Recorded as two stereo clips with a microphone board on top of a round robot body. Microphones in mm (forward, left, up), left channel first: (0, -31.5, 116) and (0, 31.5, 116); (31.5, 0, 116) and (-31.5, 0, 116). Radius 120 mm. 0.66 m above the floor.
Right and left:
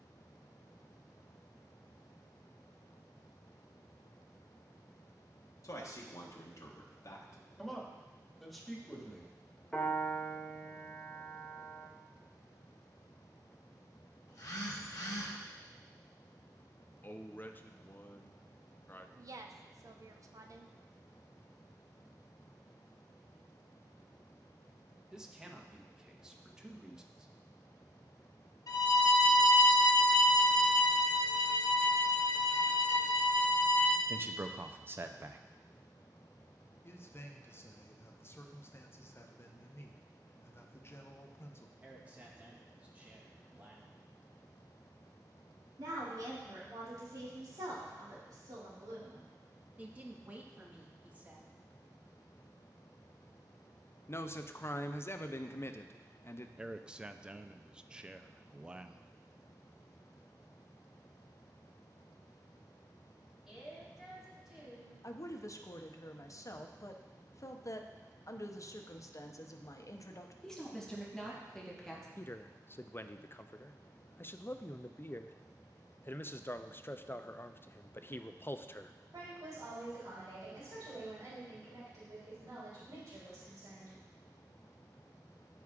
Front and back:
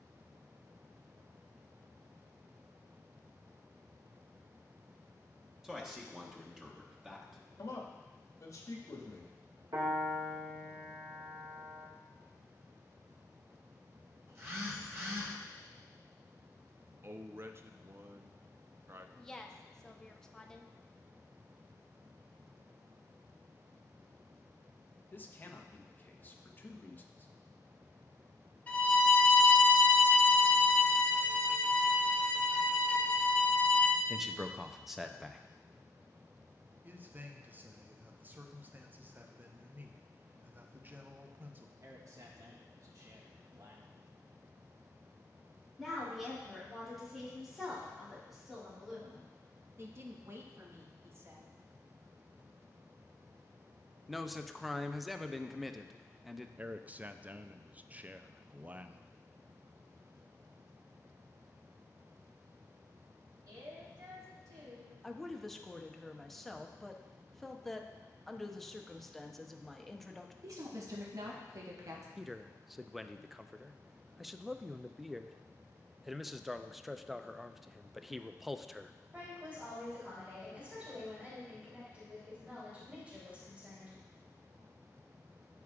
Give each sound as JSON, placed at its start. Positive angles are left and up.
{"t": 5.6, "sound": "a man speaking", "azimuth_deg": -100, "distance_m": 1.1}
{"t": 7.6, "sound": "a man speaking", "azimuth_deg": 0, "distance_m": 1.6}
{"t": 9.7, "sound": "a piano", "azimuth_deg": -175, "distance_m": 1.9}
{"t": 14.3, "sound": "a phone buzzing", "azimuth_deg": -125, "distance_m": 1.3}
{"t": 17.0, "sound": "a man speaking", "azimuth_deg": -140, "distance_m": 0.7}
{"t": 19.2, "sound": "a woman speaking", "azimuth_deg": 80, "distance_m": 0.9}
{"t": 25.1, "sound": "a man speaking", "azimuth_deg": 20, "distance_m": 1.0}
{"t": 28.7, "sound": "a violin", "azimuth_deg": -70, "distance_m": 0.7}
{"t": 34.1, "sound": "a man speaking", "azimuth_deg": 95, "distance_m": 0.6}
{"t": 36.8, "sound": "a man speaking", "azimuth_deg": -130, "distance_m": 0.9}
{"t": 41.8, "sound": "a man speaking", "azimuth_deg": 155, "distance_m": 1.8}
{"t": 45.8, "sound": "a woman speaking", "azimuth_deg": 95, "distance_m": 3.0}
{"t": 49.8, "sound": "a woman speaking", "azimuth_deg": 150, "distance_m": 1.4}
{"t": 54.1, "sound": "a man speaking", "azimuth_deg": -90, "distance_m": 0.6}
{"t": 56.6, "sound": "a man speaking", "azimuth_deg": 150, "distance_m": 0.5}
{"t": 63.5, "sound": "a woman speaking", "azimuth_deg": 170, "distance_m": 3.5}
{"t": 65.0, "sound": "a woman speaking", "azimuth_deg": -85, "distance_m": 0.8}
{"t": 70.4, "sound": "a woman speaking", "azimuth_deg": -170, "distance_m": 1.2}
{"t": 72.2, "sound": "a man speaking", "azimuth_deg": -95, "distance_m": 0.5}
{"t": 79.1, "sound": "a woman speaking", "azimuth_deg": 110, "distance_m": 3.5}